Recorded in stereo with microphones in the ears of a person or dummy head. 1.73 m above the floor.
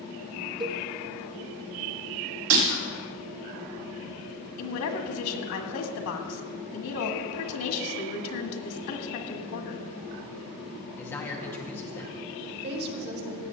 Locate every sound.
0.6 s a cowbell: 25° right (ahead or behind), 0.8 m
2.5 s breaking glass: 60° right (ahead or behind), 3.5 m
4.6 s a woman speaking: 80° left, 1.7 m
11.0 s a man speaking: 10° left (ahead or behind), 1.4 m
12.4 s a woman speaking: 50° right (ahead or behind), 2 m